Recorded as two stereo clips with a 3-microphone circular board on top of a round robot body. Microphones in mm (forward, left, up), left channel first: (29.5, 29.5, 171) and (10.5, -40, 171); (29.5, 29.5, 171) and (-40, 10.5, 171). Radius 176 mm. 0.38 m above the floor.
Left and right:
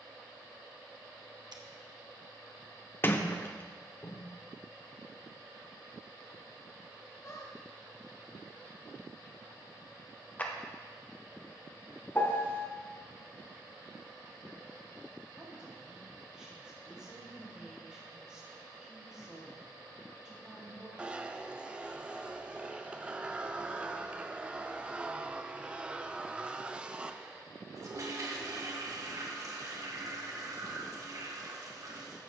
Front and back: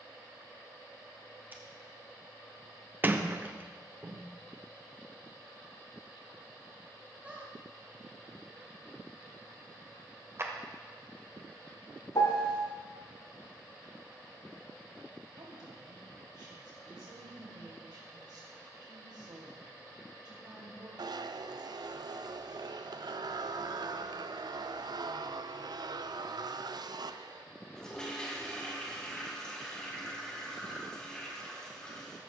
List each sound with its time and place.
1.5 s scissors: 100° right, 1.3 m
3.0 s a sliding door: 135° left, 0.9 m
7.2 s a squeak: 125° left, 1.7 m
10.4 s a clap: 140° left, 1.4 m
12.2 s a piano: 10° left, 1.4 m
15.3 s a woman speaking: 175° left, 2.5 m
21.0 s a zipper: straight behind, 0.5 m
27.8 s a toilet flushing: 65° right, 2 m